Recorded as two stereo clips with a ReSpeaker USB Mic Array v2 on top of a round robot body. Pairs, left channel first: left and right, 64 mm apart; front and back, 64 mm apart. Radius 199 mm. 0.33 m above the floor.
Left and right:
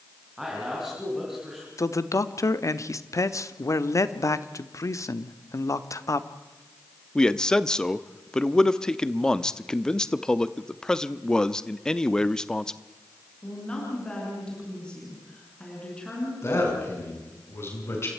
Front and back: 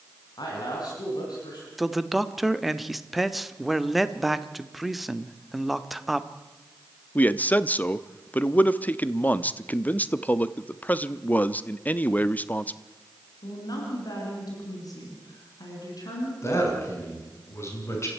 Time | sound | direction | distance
0.4 | a man speaking | 5° right | 4.5 m
1.8 | a man speaking | 90° left | 1.2 m
7.2 | a man speaking | 25° left | 1.0 m
13.4 | a woman speaking | 15° left | 6 m
16.4 | a man speaking | 45° left | 6 m